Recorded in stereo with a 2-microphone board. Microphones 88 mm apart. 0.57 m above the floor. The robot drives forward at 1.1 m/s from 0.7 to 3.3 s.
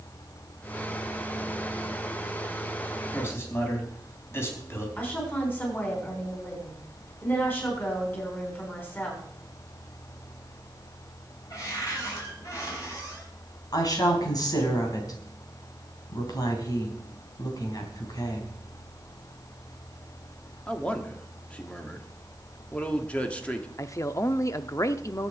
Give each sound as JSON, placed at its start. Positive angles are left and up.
{"t": 3.1, "sound": "a man speaking", "side_deg": 30, "distance_m": 4.0}
{"t": 5.0, "sound": "a woman speaking", "side_deg": 25, "distance_m": 4.5}
{"t": 11.5, "sound": "a cupboard door", "side_deg": 40, "distance_m": 4.5}
{"t": 13.7, "sound": "a woman speaking", "side_deg": 50, "distance_m": 4.0}
{"t": 20.7, "sound": "a man speaking", "side_deg": 15, "distance_m": 1.4}
{"t": 23.8, "sound": "a man speaking", "side_deg": 40, "distance_m": 0.8}